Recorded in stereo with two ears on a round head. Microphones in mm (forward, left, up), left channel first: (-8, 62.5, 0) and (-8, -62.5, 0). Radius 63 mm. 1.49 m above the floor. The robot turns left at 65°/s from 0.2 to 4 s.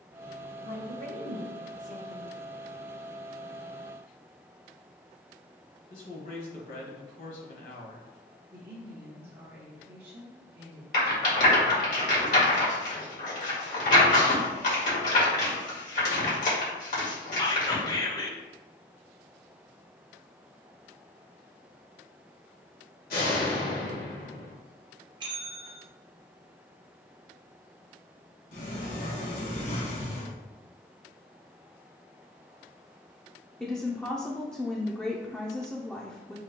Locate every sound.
0.6 s a woman speaking: 95° right, 1.3 m; by 2.3 s 155° left, 1.3 m
5.9 s a man speaking: 65° left (ahead or behind), 1.5 m
8.5 s a woman speaking: 30° right (ahead or behind), 0.9 m
10.9 s a rattle: 60° left (ahead or behind), 1.7 m
17.4 s whispering: 30° left (ahead or behind), 0.6 m
23.1 s a door slam: 70° left (ahead or behind), 1.8 m
25.2 s a bell: 35° right (ahead or behind), 0.7 m
28.5 s a sliding door: 65° left (ahead or behind), 1.5 m
33.6 s a woman speaking: 5° left (ahead or behind), 0.5 m